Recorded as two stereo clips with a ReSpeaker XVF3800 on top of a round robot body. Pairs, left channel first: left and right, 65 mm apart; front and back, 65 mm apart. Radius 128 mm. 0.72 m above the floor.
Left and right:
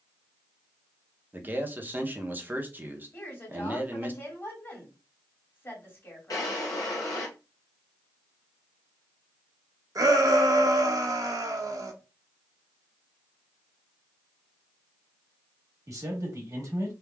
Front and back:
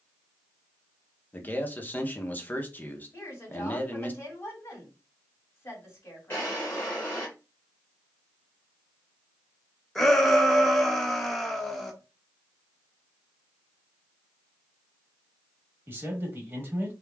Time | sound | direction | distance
1.3 | a man speaking | 45° right | 0.8 m
3.1 | a woman speaking | 45° left | 1.9 m
6.3 | a drawer | 65° left | 0.7 m
9.9 | a shout | 85° right | 0.9 m
15.9 | a man speaking | 120° right | 1.3 m